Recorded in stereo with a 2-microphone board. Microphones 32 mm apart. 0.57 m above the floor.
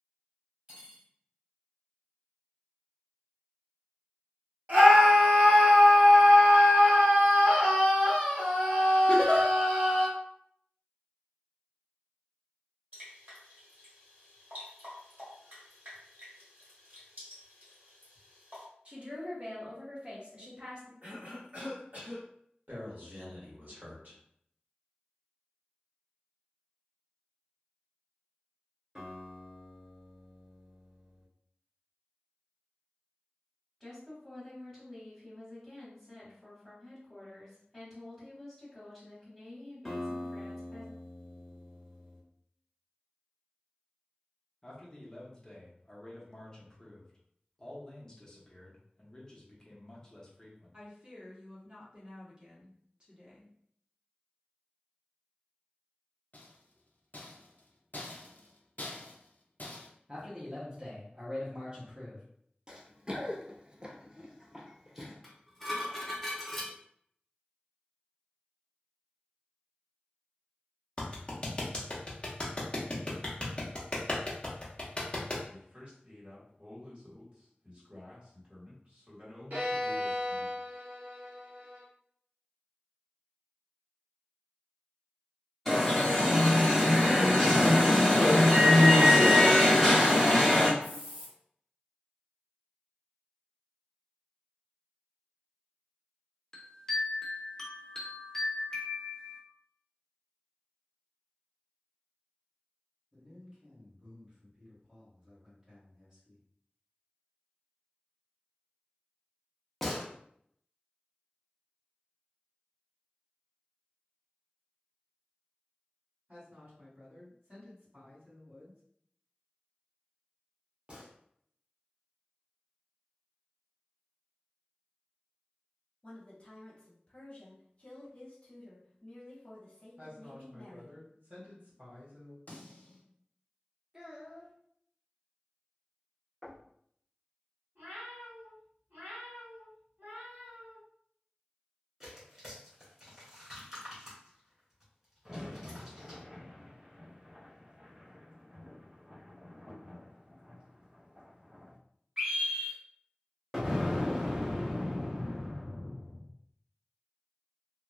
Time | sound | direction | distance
0.7 | cutlery clinking | 30° right (ahead or behind) | 1.7 m
4.7 | a scream | 60° right (ahead or behind) | 1.4 m
9.1 | a giggle | 35° left (ahead or behind) | 0.5 m
12.9 | dripping | 55° right (ahead or behind) | 1.8 m
18.9 | a woman speaking | 35° right (ahead or behind) | 0.9 m
21.0 | a cough | 45° right (ahead or behind) | 1.3 m
22.7 | a man speaking | 60° right (ahead or behind) | 1.5 m
28.9 | a guitar | 25° right (ahead or behind) | 1.9 m
33.8 | a woman speaking | centre (ahead or behind) | 1.3 m
39.9 | a guitar | 5° left (ahead or behind) | 1.2 m
44.6 | a man speaking | 20° left (ahead or behind) | 0.7 m
50.7 | a woman speaking | 25° right (ahead or behind) | 0.9 m
56.3 | a rattle | 55° left (ahead or behind) | 0.7 m
60.1 | a man speaking | 25° right (ahead or behind) | 0.7 m
62.7 | running footsteps | 25° right (ahead or behind) | 0.8 m
65.2 | dishes clattering | 5° left (ahead or behind) | 1.0 m
71.0 | a clap | 30° left (ahead or behind) | 0.7 m
75.5 | a man speaking | 35° right (ahead or behind) | 1.2 m
79.5 | a violin | 55° right (ahead or behind) | 1.3 m
85.7 | an alarm | 5° left (ahead or behind) | 1.3 m
90.8 | a hiss | 45° right (ahead or behind) | 1.7 m
96.5 | a chime | 15° left (ahead or behind) | 0.5 m
103.1 | a man speaking | 20° right (ahead or behind) | 1.6 m
109.8 | a gunshot | 5° left (ahead or behind) | 0.7 m
116.3 | a woman speaking | 50° right (ahead or behind) | 2.0 m
120.9 | a gunshot | 35° right (ahead or behind) | 0.8 m
126.0 | a woman speaking | 35° left (ahead or behind) | 1.1 m
130.0 | a woman speaking | 60° right (ahead or behind) | 1.4 m
132.5 | a snare drum | 50° left (ahead or behind) | 1.1 m
133.9 | a child speaking | 20° right (ahead or behind) | 1.0 m
136.4 | knocking | 5° left (ahead or behind) | 0.9 m
137.8 | a cat meowing | 70° right (ahead or behind) | 1.5 m
142.0 | tearing paper | 15° right (ahead or behind) | 1.8 m
145.2 | a crack | 30° right (ahead or behind) | 0.6 m
152.2 | a scream | 20° right (ahead or behind) | 0.9 m
153.5 | an explosion | 10° right (ahead or behind) | 0.5 m